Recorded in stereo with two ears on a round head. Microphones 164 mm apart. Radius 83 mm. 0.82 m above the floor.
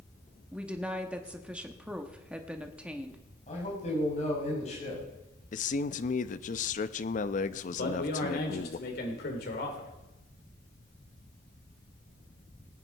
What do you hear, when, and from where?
0.5 s a woman speaking: 5° right (ahead or behind), 1.1 m
3.5 s a man speaking: 35° left (ahead or behind), 4.5 m
5.5 s a man speaking: 40° left (ahead or behind), 0.6 m
7.8 s a man speaking: 55° left (ahead or behind), 3 m